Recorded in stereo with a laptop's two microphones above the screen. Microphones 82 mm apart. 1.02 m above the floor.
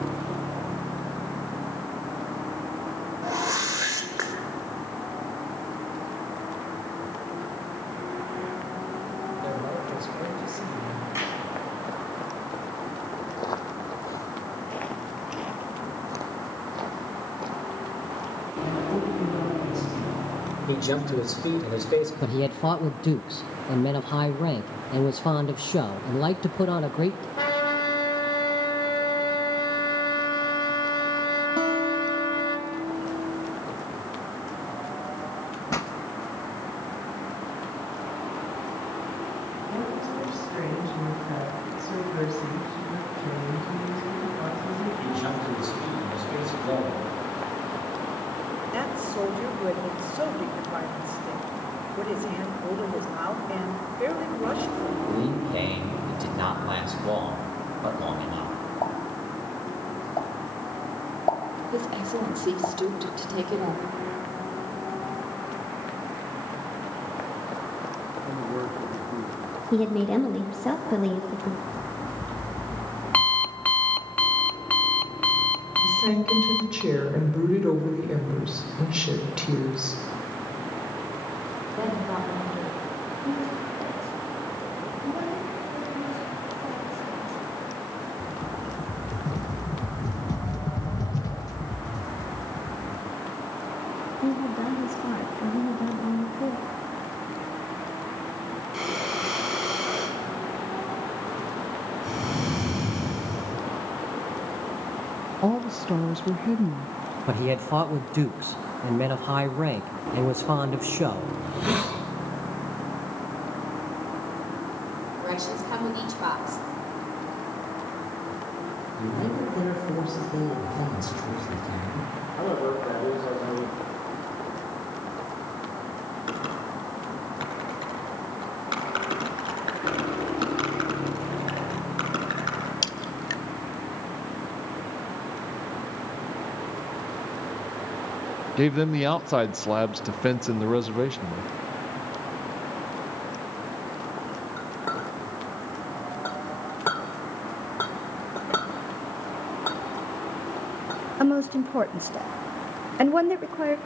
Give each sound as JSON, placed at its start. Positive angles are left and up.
{"t": 3.2, "sound": "a whoosh", "side_deg": -45, "distance_m": 2.5}
{"t": 9.4, "sound": "a man speaking", "side_deg": -80, "distance_m": 5.0}
{"t": 11.2, "sound": "a clap", "side_deg": -30, "distance_m": 8.5}
{"t": 13.4, "sound": "footsteps", "side_deg": 55, "distance_m": 2.5}
{"t": 18.6, "sound": "a man speaking", "side_deg": 50, "distance_m": 8.0}
{"t": 20.7, "sound": "a man speaking", "side_deg": 45, "distance_m": 3.5}
{"t": 22.2, "sound": "a man speaking", "side_deg": 65, "distance_m": 0.6}
{"t": 27.4, "sound": "a trumpet", "side_deg": 60, "distance_m": 4.5}
{"t": 31.6, "sound": "a guitar", "side_deg": -75, "distance_m": 1.4}
{"t": 35.7, "sound": "a pop", "side_deg": 40, "distance_m": 1.2}
{"t": 39.7, "sound": "a woman speaking", "side_deg": -45, "distance_m": 7.0}
{"t": 45.0, "sound": "a man speaking", "side_deg": -10, "distance_m": 7.5}
{"t": 48.7, "sound": "a woman speaking", "side_deg": -20, "distance_m": 4.5}
{"t": 55.1, "sound": "a man speaking", "side_deg": -80, "distance_m": 5.0}
{"t": 58.8, "sound": "a pop", "side_deg": 85, "distance_m": 1.7}
{"t": 61.7, "sound": "a woman speaking", "side_deg": -85, "distance_m": 2.5}
{"t": 68.2, "sound": "a man speaking", "side_deg": -40, "distance_m": 2.5}
{"t": 69.7, "sound": "a woman speaking", "side_deg": 5, "distance_m": 1.5}
{"t": 71.7, "sound": "an alarm clock", "side_deg": 20, "distance_m": 0.9}
{"t": 75.8, "sound": "a woman speaking", "side_deg": -10, "distance_m": 4.0}
{"t": 81.8, "sound": "a woman speaking", "side_deg": -15, "distance_m": 4.0}
{"t": 83.2, "sound": "a woman speaking", "side_deg": -35, "distance_m": 7.5}
{"t": 88.2, "sound": "a rattle", "side_deg": 45, "distance_m": 1.2}
{"t": 94.2, "sound": "a woman speaking", "side_deg": 50, "distance_m": 1.8}
{"t": 98.7, "sound": "breathing", "side_deg": -5, "distance_m": 4.5}
{"t": 105.4, "sound": "a woman speaking", "side_deg": -5, "distance_m": 0.7}
{"t": 107.3, "sound": "a man speaking", "side_deg": -30, "distance_m": 0.9}
{"t": 111.4, "sound": "a hiss", "side_deg": -20, "distance_m": 4.0}
{"t": 115.2, "sound": "a woman speaking", "side_deg": -50, "distance_m": 3.5}
{"t": 119.0, "sound": "a man speaking", "side_deg": 65, "distance_m": 3.5}
{"t": 122.4, "sound": "a man speaking", "side_deg": 65, "distance_m": 4.0}
{"t": 126.3, "sound": "typing on a keyboard", "side_deg": -75, "distance_m": 5.0}
{"t": 132.8, "sound": "a crack", "side_deg": 55, "distance_m": 0.6}
{"t": 138.6, "sound": "a man speaking", "side_deg": -10, "distance_m": 0.6}
{"t": 144.6, "sound": "a clink", "side_deg": 25, "distance_m": 2.5}
{"t": 151.2, "sound": "a woman speaking", "side_deg": -25, "distance_m": 0.8}